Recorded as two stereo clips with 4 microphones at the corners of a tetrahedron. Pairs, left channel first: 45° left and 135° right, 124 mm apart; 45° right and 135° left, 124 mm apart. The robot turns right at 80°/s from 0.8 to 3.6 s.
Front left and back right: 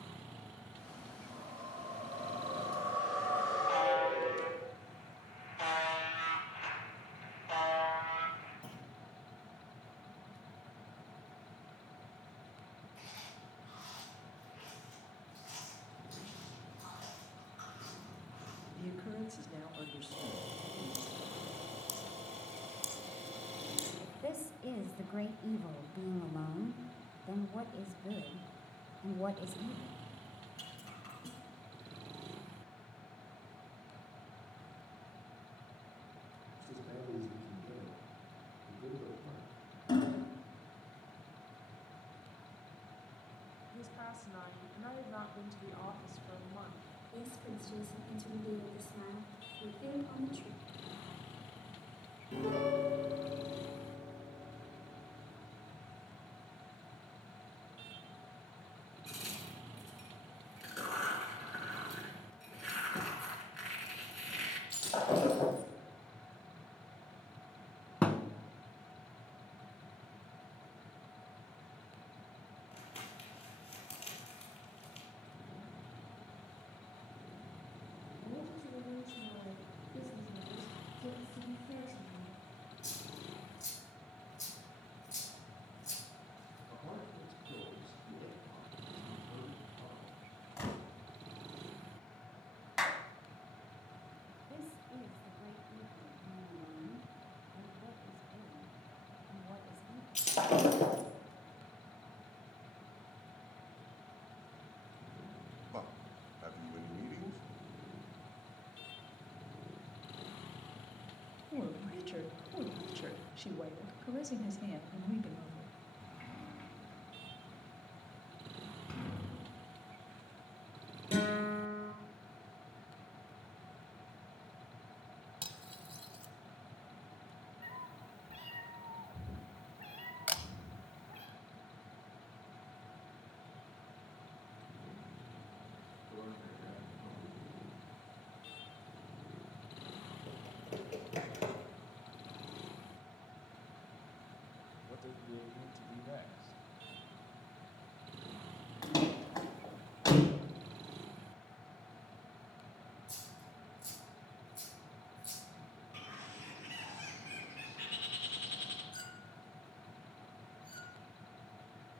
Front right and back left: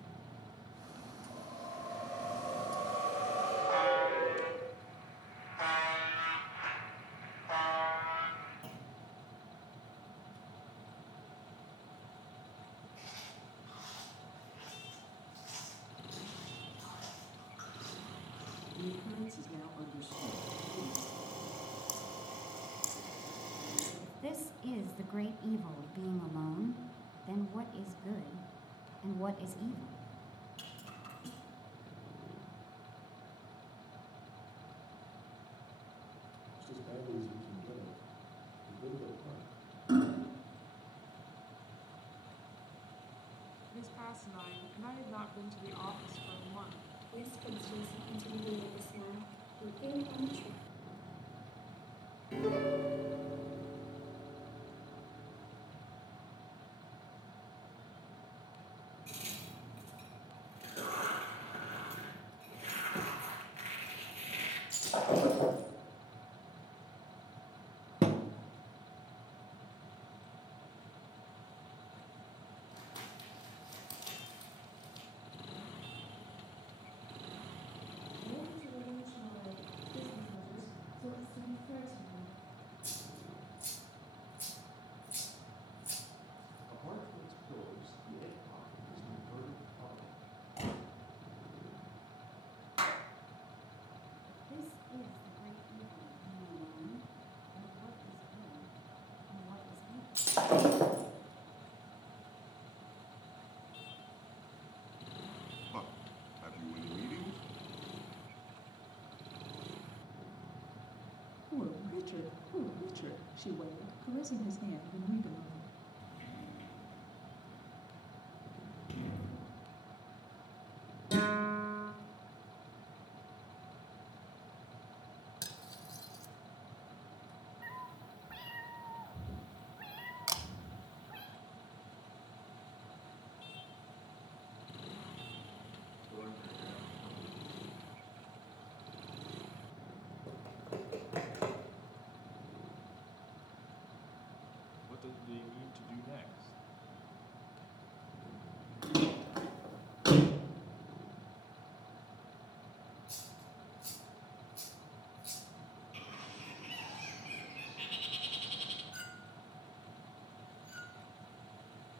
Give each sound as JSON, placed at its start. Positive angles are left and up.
{"t": 1.3, "sound": "a whoosh", "azimuth_deg": 165, "distance_m": 3.0}
{"t": 3.7, "sound": "a buzzer", "azimuth_deg": 20, "distance_m": 6.0}
{"t": 8.6, "sound": "a clunk", "azimuth_deg": 95, "distance_m": 5.0}
{"t": 12.9, "sound": "chewing", "azimuth_deg": 30, "distance_m": 7.0}
{"t": 18.8, "sound": "a man speaking", "azimuth_deg": -40, "distance_m": 1.0}
{"t": 20.1, "sound": "a camera shutter", "azimuth_deg": -170, "distance_m": 3.5}
{"t": 24.0, "sound": "a woman speaking", "azimuth_deg": 45, "distance_m": 1.0}
{"t": 30.6, "sound": "a rattle", "azimuth_deg": 105, "distance_m": 5.0}
{"t": 36.6, "sound": "a man speaking", "azimuth_deg": 160, "distance_m": 3.5}
{"t": 39.9, "sound": "hammering", "azimuth_deg": 90, "distance_m": 0.7}
{"t": 43.7, "sound": "a woman speaking", "azimuth_deg": 35, "distance_m": 1.3}
{"t": 47.1, "sound": "a woman speaking", "azimuth_deg": -5, "distance_m": 2.5}
{"t": 52.3, "sound": "a piano", "azimuth_deg": 40, "distance_m": 3.5}
{"t": 59.1, "sound": "a crack", "azimuth_deg": 135, "distance_m": 3.5}
{"t": 64.7, "sound": "breaking glass", "azimuth_deg": 0, "distance_m": 5.5}
{"t": 68.0, "sound": "a thud", "azimuth_deg": 125, "distance_m": 0.8}
{"t": 72.7, "sound": "crumpling", "azimuth_deg": 10, "distance_m": 4.0}
{"t": 78.2, "sound": "a woman speaking", "azimuth_deg": 20, "distance_m": 4.0}
{"t": 82.8, "sound": "a dropped coin", "azimuth_deg": 30, "distance_m": 5.5}
{"t": 86.7, "sound": "a man speaking", "azimuth_deg": 90, "distance_m": 5.0}
{"t": 90.6, "sound": "a gunshot", "azimuth_deg": -20, "distance_m": 2.5}
{"t": 92.8, "sound": "a clap", "azimuth_deg": 140, "distance_m": 1.3}
{"t": 94.3, "sound": "a woman speaking", "azimuth_deg": 175, "distance_m": 1.3}
{"t": 100.2, "sound": "breaking glass", "azimuth_deg": 65, "distance_m": 2.0}
{"t": 105.7, "sound": "a man speaking", "azimuth_deg": -150, "distance_m": 1.0}
{"t": 111.5, "sound": "a woman speaking", "azimuth_deg": -45, "distance_m": 1.1}
{"t": 116.0, "sound": "a sliding door", "azimuth_deg": -35, "distance_m": 0.9}
{"t": 121.1, "sound": "a guitar", "azimuth_deg": 5, "distance_m": 6.0}
{"t": 125.4, "sound": "cutlery clinking", "azimuth_deg": -100, "distance_m": 1.1}
{"t": 127.6, "sound": "a cat meowing", "azimuth_deg": -165, "distance_m": 1.7}
{"t": 130.3, "sound": "a camera shutter", "azimuth_deg": 110, "distance_m": 0.8}
{"t": 136.1, "sound": "a man speaking", "azimuth_deg": 35, "distance_m": 7.0}
{"t": 140.3, "sound": "typing on a keyboard", "azimuth_deg": 60, "distance_m": 2.0}
{"t": 144.9, "sound": "a man speaking", "azimuth_deg": 30, "distance_m": 1.0}
{"t": 148.8, "sound": "a door slam", "azimuth_deg": 95, "distance_m": 1.6}
{"t": 153.1, "sound": "a dropped coin", "azimuth_deg": -5, "distance_m": 7.5}
{"t": 155.9, "sound": "a bird", "azimuth_deg": 155, "distance_m": 2.5}
{"t": 158.9, "sound": "a clink", "azimuth_deg": 60, "distance_m": 1.2}